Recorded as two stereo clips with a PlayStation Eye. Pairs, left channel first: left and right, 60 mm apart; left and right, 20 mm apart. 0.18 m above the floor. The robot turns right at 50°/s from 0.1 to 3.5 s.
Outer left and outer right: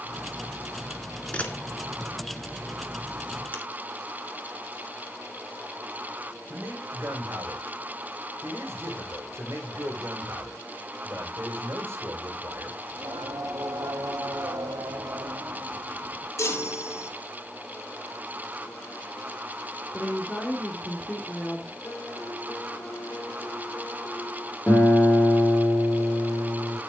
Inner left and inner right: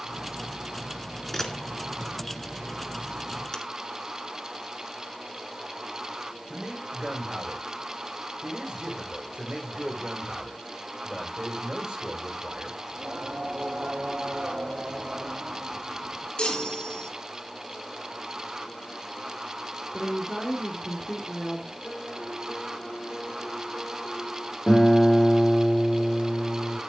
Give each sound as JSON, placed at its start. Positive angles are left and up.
{"t": 1.3, "sound": "a camera shutter", "side_deg": 20, "distance_m": 2.5}
{"t": 6.5, "sound": "a man speaking", "side_deg": -45, "distance_m": 7.0}
{"t": 12.9, "sound": "singing", "side_deg": -75, "distance_m": 1.4}
{"t": 16.4, "sound": "a chime", "side_deg": 55, "distance_m": 3.5}
{"t": 19.9, "sound": "a woman speaking", "side_deg": 25, "distance_m": 2.5}
{"t": 21.8, "sound": "a piano", "side_deg": 45, "distance_m": 8.5}
{"t": 24.7, "sound": "a guitar", "side_deg": 15, "distance_m": 4.5}